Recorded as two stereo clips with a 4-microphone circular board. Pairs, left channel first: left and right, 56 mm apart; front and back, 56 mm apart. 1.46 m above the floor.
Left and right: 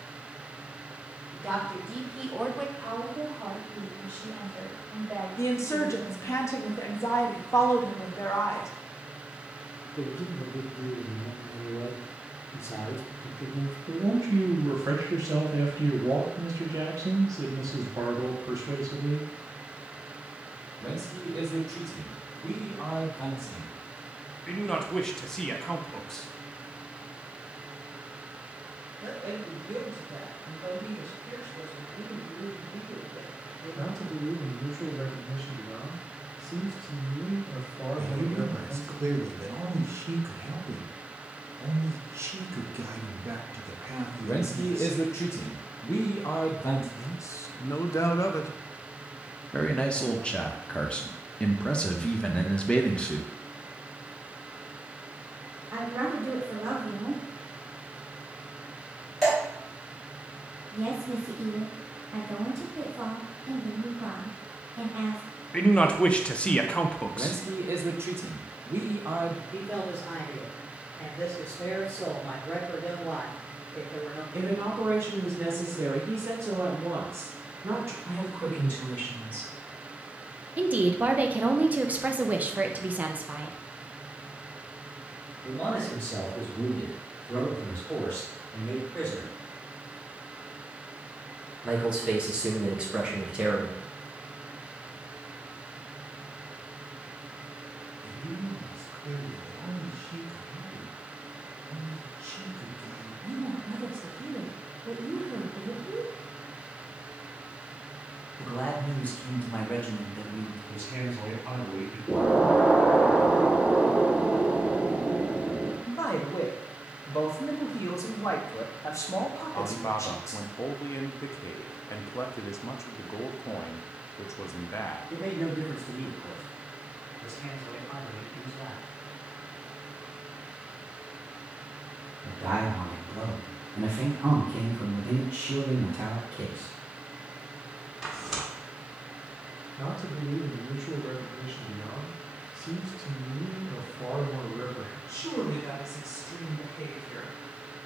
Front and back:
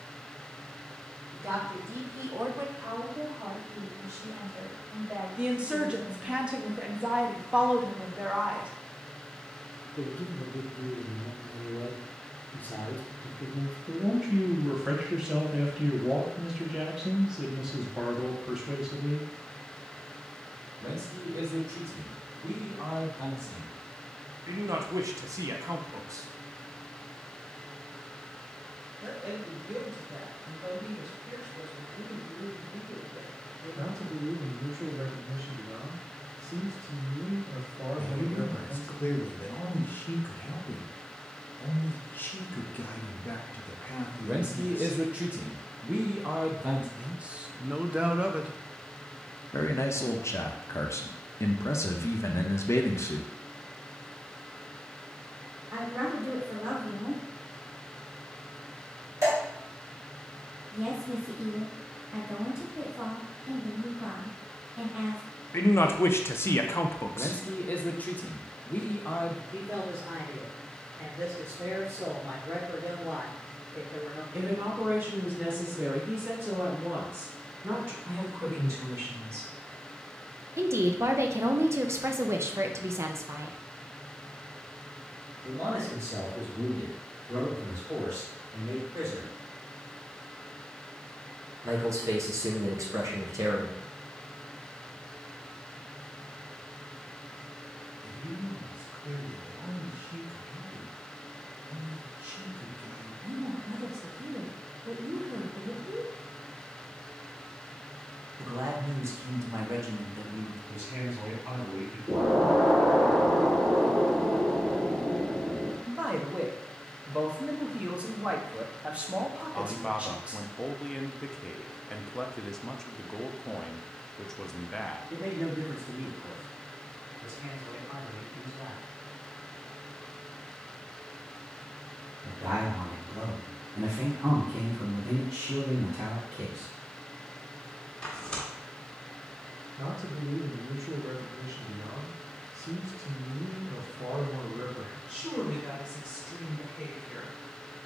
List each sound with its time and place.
1.3 s a woman speaking: 150° right, 1.6 m; by 2.7 s 170° left, 0.5 m
2.8 s a woman speaking: 150° right, 1.8 m
5.4 s a woman speaking: 110° left, 0.8 m
10.0 s a man speaking: 55° left, 0.7 m
13.9 s a man speaking: 100° right, 1.2 m
20.8 s a man speaking: 155° left, 2 m
24.5 s a man speaking: 170° left, 0.7 m
29.0 s a woman speaking: 115° right, 1.4 m
33.8 s a man speaking: straight behind, 1.5 m
38.0 s a man speaking: 55° right, 0.7 m
44.2 s a man speaking: 115° left, 0.5 m
47.0 s a man speaking: 110° left, 0.5 m
49.5 s a man speaking: 20° left, 0.5 m
55.7 s a woman speaking: 130° right, 1.6 m
59.2 s dripping: 170° left, 2.5 m
60.7 s a woman speaking: 125° right, 1.6 m
65.5 s a man speaking: 25° left, 0.5 m
67.2 s a man speaking: 60° right, 0.7 m
69.5 s a man speaking: 155° left, 2.5 m
74.3 s a woman speaking: 130° right, 1.5 m
78.0 s a woman speaking: 145° left, 2 m
80.6 s a woman speaking: 150° right, 0.5 m
85.4 s a man speaking: 155° left, 2.5 m
91.6 s a man speaking: 160° right, 0.9 m
98.0 s a man speaking: 130° right, 1.9 m
103.2 s a woman speaking: 160° right, 1.0 m
108.4 s a man speaking: 150° left, 1.0 m
110.7 s a man speaking: 145° right, 2 m
112.1 s an explosion: 175° left, 1.0 m
115.9 s a man speaking: 110° left, 0.8 m
119.5 s a man speaking: 80° left, 0.5 m
125.1 s a man speaking: 175° left, 1.6 m
127.2 s a man speaking: 160° left, 2.5 m
132.2 s a man speaking: 145° right, 1.3 m
138.0 s tearing paper: 25° right, 1.1 m
139.8 s a man speaking: 170° right, 1.2 m
145.1 s a woman speaking: 105° left, 1.5 m